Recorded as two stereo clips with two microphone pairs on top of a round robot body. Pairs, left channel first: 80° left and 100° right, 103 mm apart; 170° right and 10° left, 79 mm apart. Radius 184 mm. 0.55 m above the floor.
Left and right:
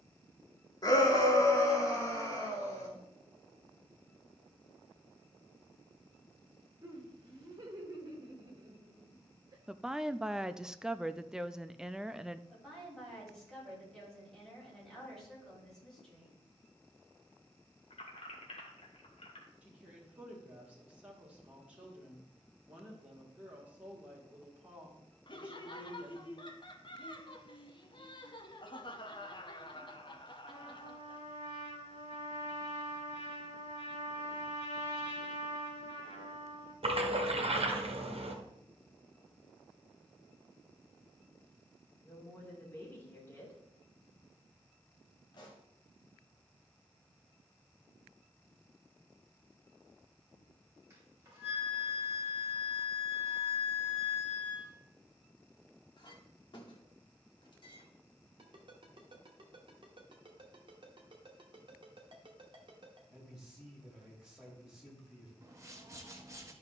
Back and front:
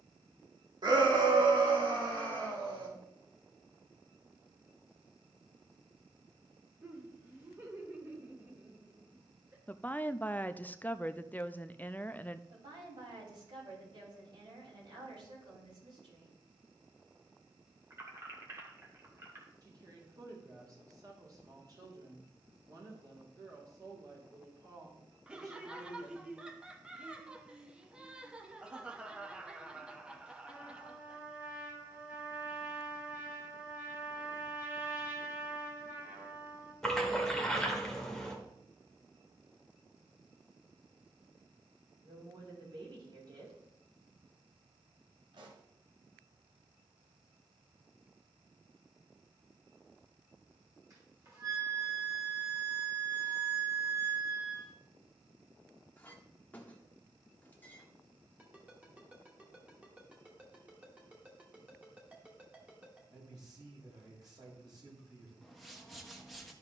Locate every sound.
0.8 s a shout: 30° left, 2 m; by 2.9 s 15° left, 3.5 m
6.8 s laughter: 50° right, 2.5 m
9.7 s a woman speaking: 155° right, 0.6 m
12.5 s a woman speaking: 10° right, 4 m
17.9 s keys jangling: 70° left, 1.8 m
19.6 s a woman speaking: 30° right, 2.5 m
25.3 s laughter: 90° left, 1.1 m
30.5 s a trumpet: 75° left, 3.5 m
36.8 s a splash: 85° right, 1.5 m
42.0 s a woman speaking: 5° left, 3 m
45.3 s a pop: 35° left, 0.8 m
50.9 s a flute: 40° right, 3.5 m
56.0 s a clink: 120° left, 1.4 m
58.4 s a ringtone: 65° right, 1.8 m
63.1 s a man speaking: 20° right, 4.5 m
65.4 s a whoosh: 85° right, 1.4 m